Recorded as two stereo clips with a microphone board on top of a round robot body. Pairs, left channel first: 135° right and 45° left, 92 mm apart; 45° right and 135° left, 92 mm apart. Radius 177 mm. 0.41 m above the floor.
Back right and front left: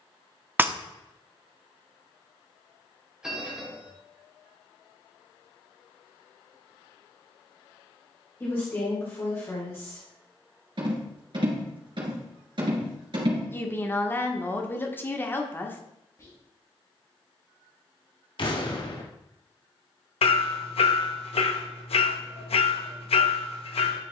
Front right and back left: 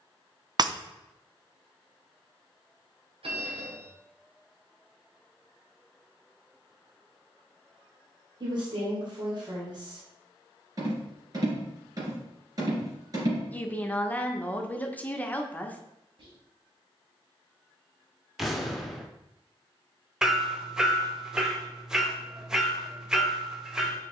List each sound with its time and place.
0.6 s breaking glass: 110° left, 0.7 m
3.2 s a bell: 130° left, 2.5 m
8.4 s a woman speaking: 165° left, 2 m
10.8 s a rattle: 85° left, 2.5 m
13.5 s a woman speaking: 95° right, 1.4 m
16.2 s whispering: 165° left, 3.5 m
18.4 s an explosion: 140° right, 1.7 m
20.2 s hammering: 140° right, 1.0 m